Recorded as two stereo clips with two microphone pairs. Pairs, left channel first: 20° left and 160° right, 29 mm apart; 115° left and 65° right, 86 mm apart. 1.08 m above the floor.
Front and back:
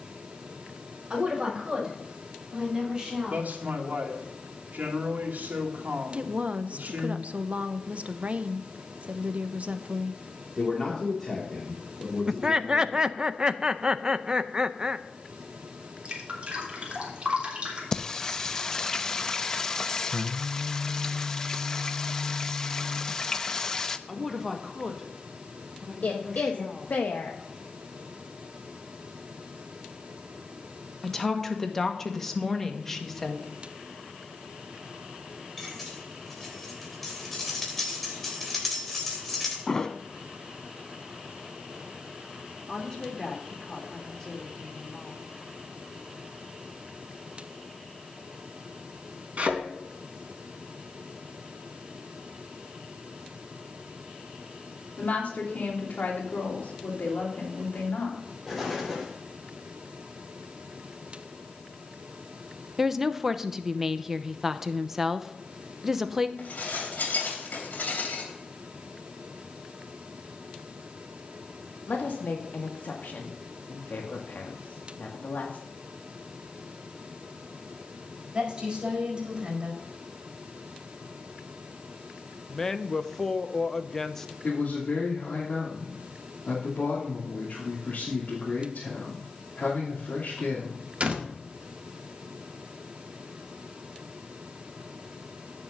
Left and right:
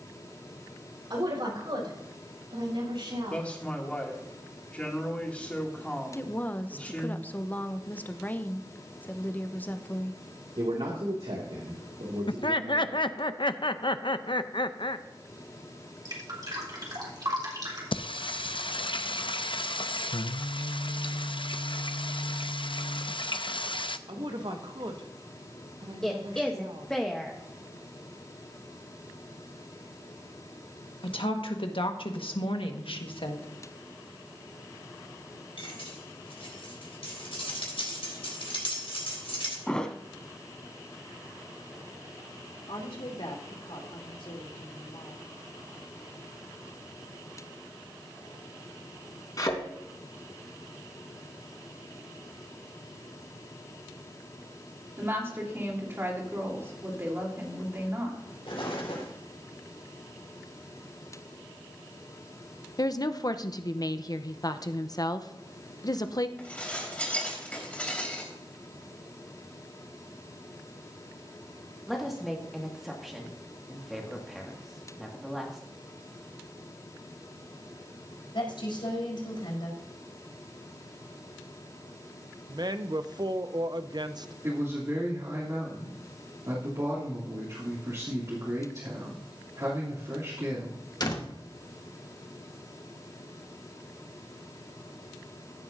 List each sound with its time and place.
1.1 s a woman speaking: 95° right, 5.5 m; by 3.5 s 90° right, 7.5 m
3.3 s a man speaking: 170° right, 2.5 m
6.2 s a woman speaking: 175° right, 0.7 m
10.6 s a man speaking: 55° right, 2 m
12.3 s laughter: 140° left, 0.6 m
16.1 s dripping: 110° right, 3 m
17.9 s singing: 90° left, 0.5 m
24.1 s a woman speaking: 65° right, 1.5 m
26.0 s a woman speaking: 30° left, 1.1 m
31.0 s a woman speaking: 100° left, 1.4 m
35.6 s cutlery clinking: 105° left, 3.5 m
39.7 s a thud: 40° left, 1.0 m
42.7 s a woman speaking: 95° left, 3 m
49.4 s a thud: 160° left, 3 m
55.0 s a woman speaking: straight ahead, 3.5 m
58.5 s an explosion: 110° left, 5 m
62.8 s a woman speaking: 130° left, 0.7 m
66.4 s dishes clattering: 40° left, 3.5 m
71.9 s a woman speaking: 20° left, 2.0 m
78.3 s a woman speaking: 145° left, 4.5 m
82.5 s a man speaking: 55° right, 0.7 m
84.4 s a man speaking: 15° right, 3 m
91.0 s a door slam: 155° left, 1.8 m